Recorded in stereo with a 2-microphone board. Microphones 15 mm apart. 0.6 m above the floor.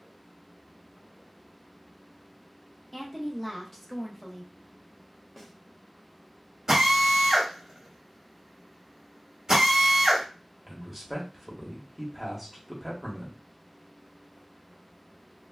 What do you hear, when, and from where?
2.9 s a woman speaking: 20° left (ahead or behind), 0.6 m
5.4 s a snare drum: 5° right (ahead or behind), 0.7 m
6.7 s a drill: 35° right (ahead or behind), 1.3 m
10.7 s a man speaking: 10° right (ahead or behind), 0.9 m